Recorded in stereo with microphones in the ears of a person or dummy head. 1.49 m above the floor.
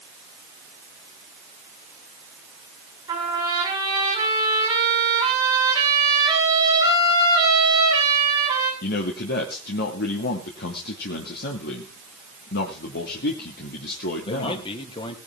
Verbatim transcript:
You know, the cadets do not really want the Constituent Assembly. Not if the Bolsheviki can be destroyed now. It might be joint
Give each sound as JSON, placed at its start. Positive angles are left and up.
{"t": 3.1, "sound": "a trumpet", "side_deg": -25, "distance_m": 6.5}
{"t": 8.8, "sound": "a man speaking", "side_deg": 60, "distance_m": 2.5}
{"t": 14.3, "sound": "a man speaking", "side_deg": 30, "distance_m": 2.5}